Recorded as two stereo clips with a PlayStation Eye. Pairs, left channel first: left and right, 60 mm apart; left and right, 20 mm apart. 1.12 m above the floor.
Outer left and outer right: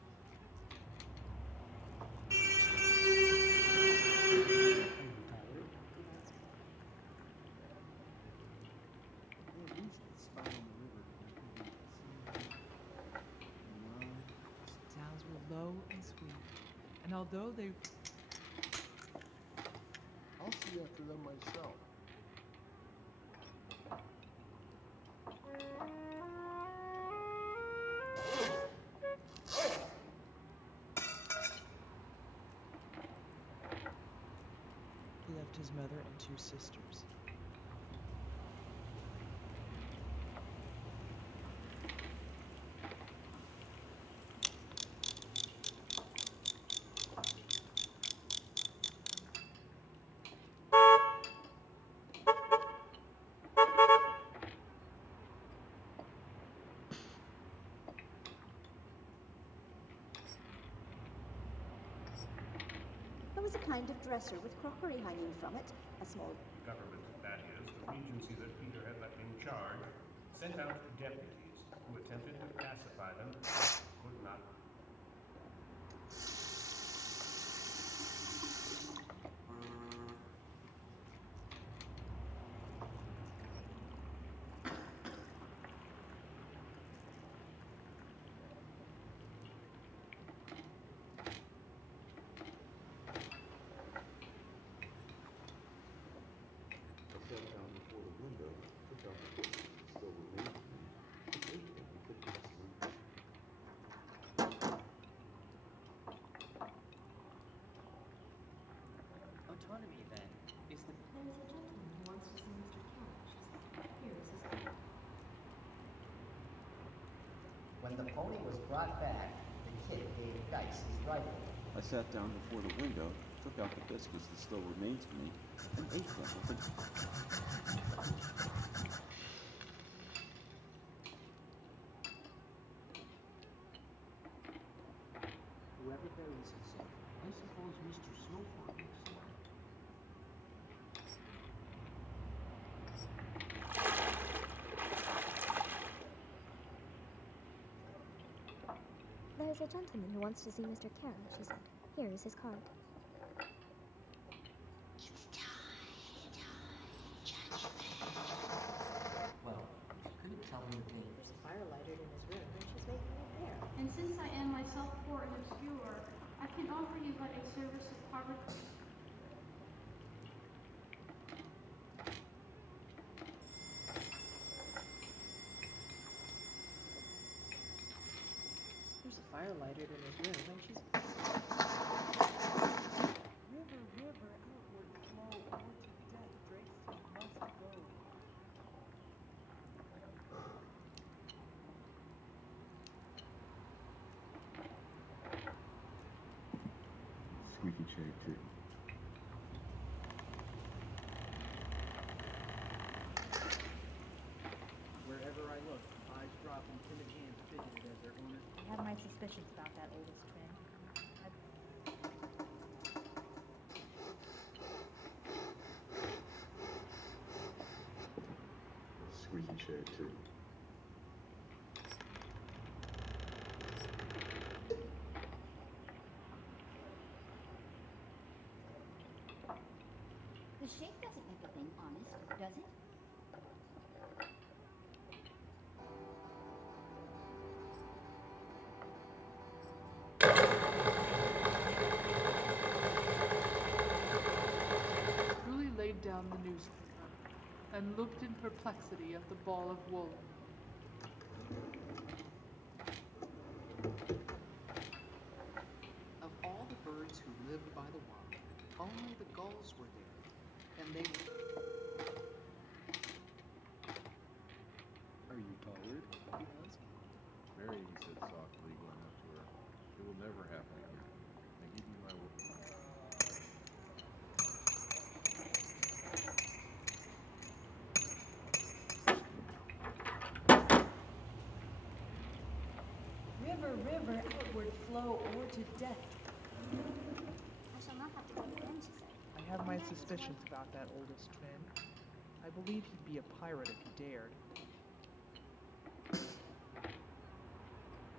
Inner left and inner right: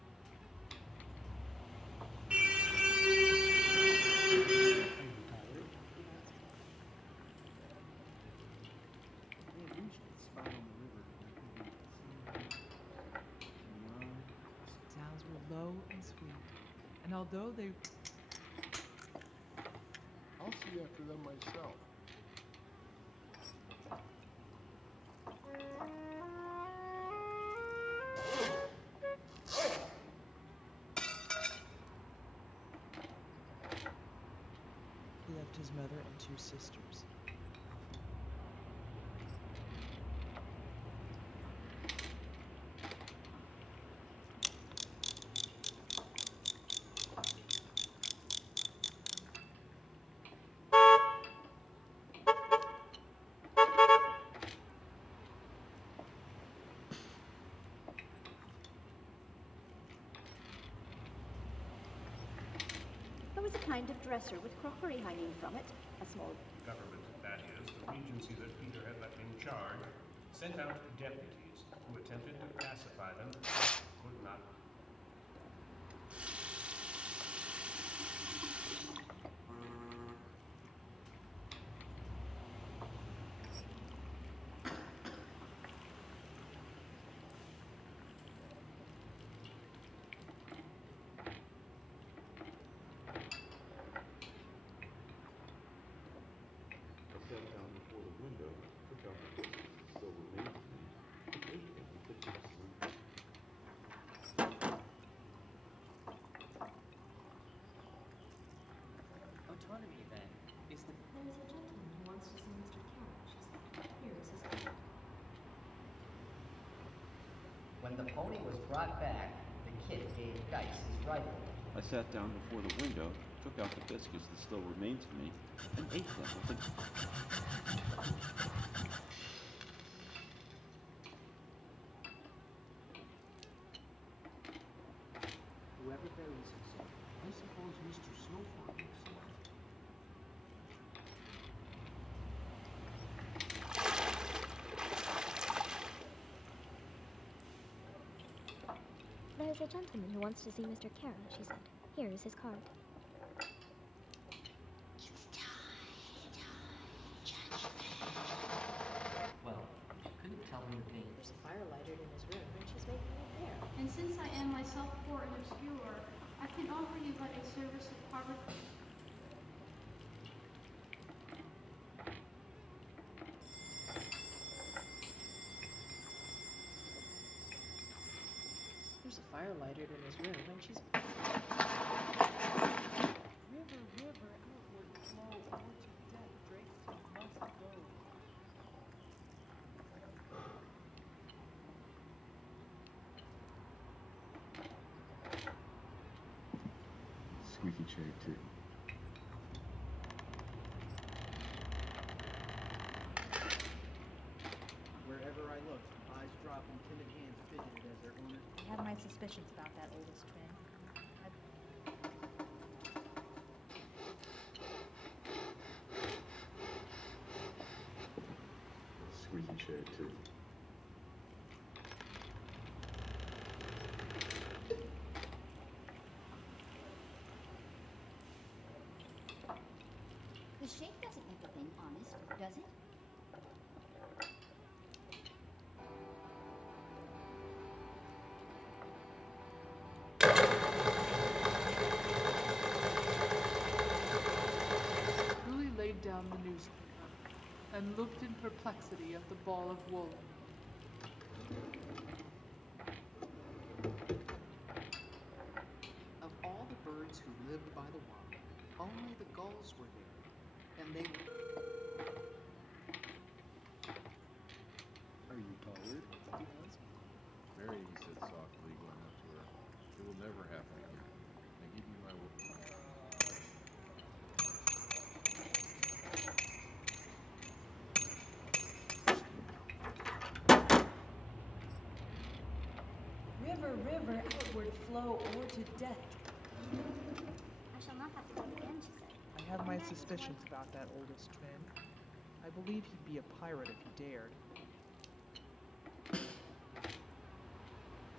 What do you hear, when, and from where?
2.3 s a car horn: 65° right (ahead or behind), 5.5 m; by 4.9 s 40° right (ahead or behind), 6.5 m
5.0 s a man speaking: 80° left, 4 m
9.5 s a man speaking: 75° left (ahead or behind), 1.6 m
14.9 s a woman speaking: 5° left (ahead or behind), 0.9 m
17.8 s a pop: centre (ahead or behind), 1.2 m
20.4 s a man speaking: 80° left, 2.0 m
25.4 s a flute: 25° left (ahead or behind), 0.7 m
28.2 s a zipper: 5° right (ahead or behind), 4.5 m
31.0 s dishes clattering: 45° left (ahead or behind), 1.9 m
35.3 s a woman speaking: 10° right (ahead or behind), 0.8 m
44.4 s a camera shutter: 10° left (ahead or behind), 0.5 m
50.7 s a car horn: 40° left (ahead or behind), 2 m
56.9 s a snare drum: 5° left (ahead or behind), 3 m
63.4 s a woman speaking: 85° left, 2.5 m
66.5 s a man speaking: 35° right (ahead or behind), 8.5 m
73.4 s tearing paper: 55° left (ahead or behind), 0.6 m
75.9 s a running tap: 75° right (ahead or behind), 1.8 m
79.5 s typing on a keyboard: 35° right (ahead or behind), 7 m
84.6 s a cough: 15° right (ahead or behind), 9 m
97.1 s a man speaking: 80° right, 4 m
102.8 s a door slam: 90° right, 0.8 m
109.5 s a man speaking: 15° right (ahead or behind), 3 m
111.1 s a woman speaking: 20° right (ahead or behind), 9 m
117.8 s a man speaking: 75° right (ahead or behind), 7.5 m
121.7 s a man speaking: 85° right, 1.9 m
125.6 s sawing: 60° left (ahead or behind), 4.5 m
129.1 s a hiss: 30° right (ahead or behind), 7.5 m
135.8 s a man speaking: 80° left, 2.5 m
137.2 s a man speaking: 20° left (ahead or behind), 8 m
143.4 s a splash: 35° right (ahead or behind), 0.8 m
149.4 s a woman speaking: 55° left (ahead or behind), 0.6 m
155.0 s whispering: centre (ahead or behind), 1.3 m
157.5 s sawing: 60° left (ahead or behind), 0.9 m
159.4 s a man speaking: 70° right (ahead or behind), 7 m
161.2 s a woman speaking: 35° left (ahead or behind), 4.5 m
163.8 s a woman speaking: 25° right (ahead or behind), 8.5 m
168.5 s a snare drum: 75° right (ahead or behind), 7.5 m
173.4 s a bell: 35° right (ahead or behind), 9 m
179.0 s a woman speaking: 35° right (ahead or behind), 2 m
180.9 s a zipper: 75° left (ahead or behind), 1.2 m
183.4 s a woman speaking: 45° right (ahead or behind), 2.5 m
190.3 s breathing: 65° left (ahead or behind), 3 m
196.5 s a squeak: 35° left (ahead or behind), 1.2 m
203.2 s a camera shutter: 75° right (ahead or behind), 2.5 m
205.1 s a man speaking: 20° left (ahead or behind), 1.9 m
208.6 s a woman speaking: 35° right (ahead or behind), 1.8 m
211.4 s dripping: 65° left (ahead or behind), 3 m
213.7 s breathing: 60° left (ahead or behind), 1.6 m
218.2 s a squeak: 5° left (ahead or behind), 2.5 m
224.7 s a cowbell: 65° left (ahead or behind), 1.7 m
230.6 s a woman speaking: 25° right (ahead or behind), 2 m
235.8 s a piano: 70° right (ahead or behind), 8.5 m
240.2 s a drill: 30° right (ahead or behind), 2.5 m
245.4 s a woman speaking: 15° right (ahead or behind), 2 m
251.0 s a drawer: 50° left (ahead or behind), 1.0 m
256.2 s a woman speaking: 5° left (ahead or behind), 2.5 m
261.3 s a phone ringing: 80° right, 7 m
265.3 s a man speaking: 5° left (ahead or behind), 2 m
267.6 s a man speaking: 35° left (ahead or behind), 1.4 m
272.4 s a bicycle bell: 55° left (ahead or behind), 4 m
279.1 s a door slam: 25° left (ahead or behind), 0.7 m
283.4 s a woman speaking: 5° left (ahead or behind), 6 m
286.2 s a drawer: 40° right (ahead or behind), 0.7 m
287.7 s a woman speaking: 70° right (ahead or behind), 3.5 m
289.4 s a woman speaking: 20° left (ahead or behind), 1.4 m
296.1 s a snare drum: 60° left (ahead or behind), 3 m